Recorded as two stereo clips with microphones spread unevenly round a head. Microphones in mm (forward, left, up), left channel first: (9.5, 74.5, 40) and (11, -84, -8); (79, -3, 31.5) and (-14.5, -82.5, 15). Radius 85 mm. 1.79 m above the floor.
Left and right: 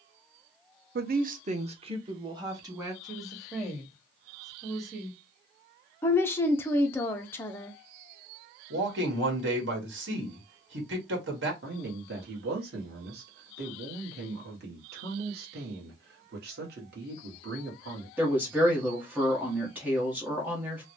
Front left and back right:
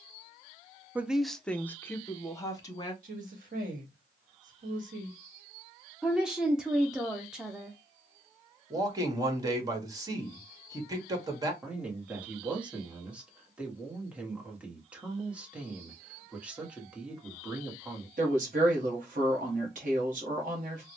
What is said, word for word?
For these things Cupid will have to act he was afraid. Suppose he... Permission to adore each other. Walking one day by the sea, he picked up the bat. Finding that he was in earnest, they warned him of the eternal stain which such a deed would bring upon him. There was very little fur on their tails or on their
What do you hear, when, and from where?
0.9 s a woman speaking: 60° right, 0.6 m; by 2.9 s 20° right, 1.5 m
3.0 s a woman speaking: straight behind, 1.5 m
6.0 s a woman speaking: 125° left, 0.6 m
8.7 s a man speaking: 75° right, 1.5 m
11.6 s a man speaking: 55° right, 1.3 m
18.2 s a woman speaking: straight behind, 1.1 m